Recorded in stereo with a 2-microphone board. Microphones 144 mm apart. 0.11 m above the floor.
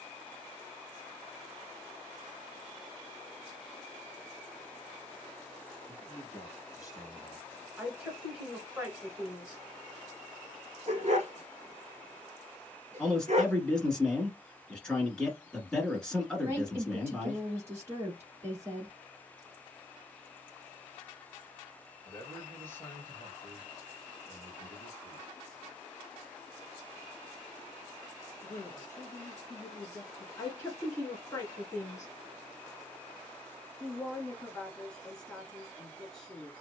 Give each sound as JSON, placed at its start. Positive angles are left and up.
{"t": 5.9, "sound": "a man speaking", "side_deg": 30, "distance_m": 1.2}
{"t": 7.8, "sound": "a woman speaking", "side_deg": -5, "distance_m": 1.5}
{"t": 10.9, "sound": "a dog barking", "side_deg": -60, "distance_m": 0.6}
{"t": 13.0, "sound": "a man speaking", "side_deg": 5, "distance_m": 1.1}
{"t": 16.4, "sound": "a woman speaking", "side_deg": -20, "distance_m": 1.1}
{"t": 22.1, "sound": "a man speaking", "side_deg": 20, "distance_m": 1.8}
{"t": 28.4, "sound": "a man speaking", "side_deg": 20, "distance_m": 1.4}
{"t": 30.4, "sound": "a woman speaking", "side_deg": 20, "distance_m": 1.2}
{"t": 33.8, "sound": "a woman speaking", "side_deg": 5, "distance_m": 1.8}